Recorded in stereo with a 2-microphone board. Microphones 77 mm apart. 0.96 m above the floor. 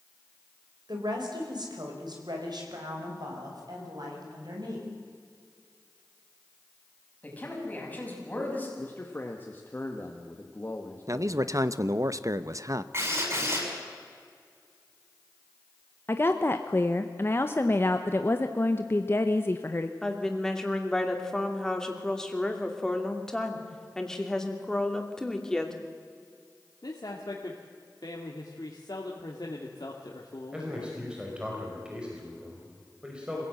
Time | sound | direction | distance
0.9 | a woman speaking | 80° right | 5 m
7.2 | a man speaking | 20° left (ahead or behind) | 6.5 m
8.8 | a man speaking | 30° left (ahead or behind) | 1.8 m
11.1 | a man speaking | 45° right (ahead or behind) | 0.8 m
12.9 | a drill | 40° right (ahead or behind) | 6.5 m
16.1 | a woman speaking | 30° left (ahead or behind) | 1.0 m
20.0 | a woman speaking | 10° left (ahead or behind) | 3 m
26.8 | a man speaking | 65° left (ahead or behind) | 2.5 m
30.5 | a man speaking | 15° right (ahead or behind) | 4.5 m